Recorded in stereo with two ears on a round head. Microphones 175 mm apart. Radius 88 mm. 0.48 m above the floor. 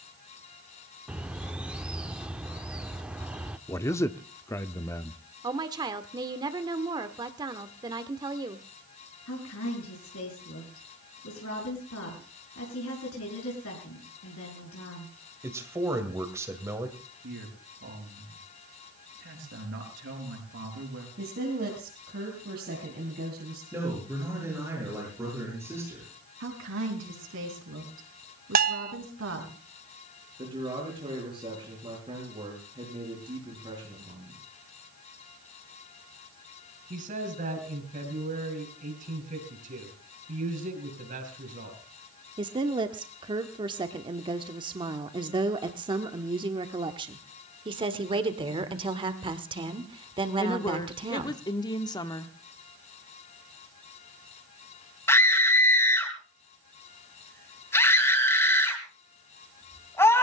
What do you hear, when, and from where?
1.1 s a bird: 5° right (ahead or behind), 0.8 m
3.7 s a man speaking: 15° left (ahead or behind), 0.7 m
5.4 s a woman speaking: 20° right (ahead or behind), 1.1 m
9.3 s a woman speaking: 80° left, 7 m
15.4 s a man speaking: 15° right (ahead or behind), 2 m
17.2 s a man speaking: 65° right (ahead or behind), 6 m
21.2 s a woman speaking: 45° right (ahead or behind), 3.5 m
23.7 s a man speaking: 10° right (ahead or behind), 9 m
26.4 s a woman speaking: 70° right (ahead or behind), 5 m
28.6 s a bell: 45° right (ahead or behind), 0.8 m
30.4 s a man speaking: 25° right (ahead or behind), 7.5 m
36.9 s a man speaking: 40° right (ahead or behind), 4.5 m
42.4 s a woman speaking: 25° right (ahead or behind), 1.0 m
47.6 s a woman speaking: 25° right (ahead or behind), 1.6 m
50.4 s a woman speaking: 20° left (ahead or behind), 1.0 m
55.1 s a scream: 15° left (ahead or behind), 3.5 m